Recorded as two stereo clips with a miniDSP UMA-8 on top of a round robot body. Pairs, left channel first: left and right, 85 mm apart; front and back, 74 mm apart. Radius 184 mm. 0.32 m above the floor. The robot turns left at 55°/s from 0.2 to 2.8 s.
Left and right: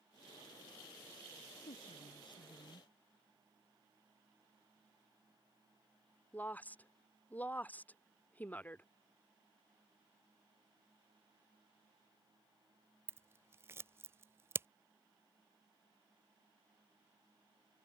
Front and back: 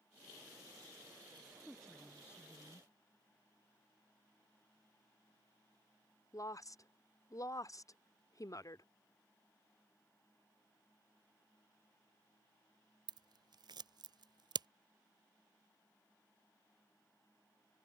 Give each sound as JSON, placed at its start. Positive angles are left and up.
{"t": 1.5, "sound": "a woman speaking", "azimuth_deg": 105}
{"t": 6.3, "sound": "a woman speaking", "azimuth_deg": 25}
{"t": 13.1, "sound": "scissors", "azimuth_deg": -155}